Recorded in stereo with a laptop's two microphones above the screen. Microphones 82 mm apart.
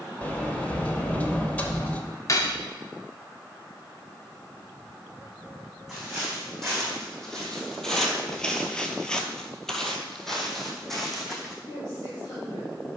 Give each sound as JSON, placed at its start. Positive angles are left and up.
{"t": 0.2, "sound": "a sliding door", "side_deg": 20, "distance_m": 0.9}
{"t": 2.3, "sound": "cutlery clinking", "side_deg": 45, "distance_m": 1.3}
{"t": 5.9, "sound": "footsteps", "side_deg": 5, "distance_m": 3.0}
{"t": 11.7, "sound": "a woman speaking", "side_deg": 55, "distance_m": 5.0}